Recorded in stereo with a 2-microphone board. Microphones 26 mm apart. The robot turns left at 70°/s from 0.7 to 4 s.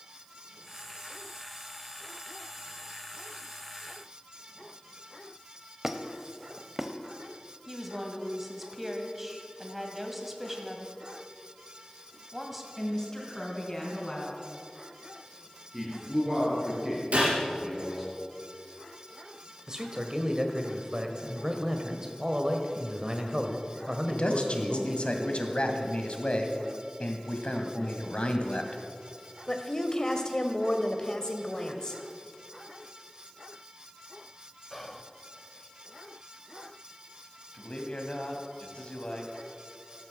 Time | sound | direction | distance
5.8 | a squeak | 15° right (ahead or behind) | 1.0 m
7.7 | a woman speaking | 10° right (ahead or behind) | 1.9 m
12.8 | a woman speaking | 20° left (ahead or behind) | 3.5 m
15.7 | a man speaking | 10° right (ahead or behind) | 5.5 m
17.1 | a gunshot | 65° right (ahead or behind) | 5.5 m
19.7 | a man speaking | 30° right (ahead or behind) | 1.4 m
24.1 | a man speaking | 50° left (ahead or behind) | 1.9 m
29.5 | a woman speaking | 30° left (ahead or behind) | 1.6 m
34.7 | whispering | 15° left (ahead or behind) | 1.0 m
37.5 | a man speaking | 45° left (ahead or behind) | 2.5 m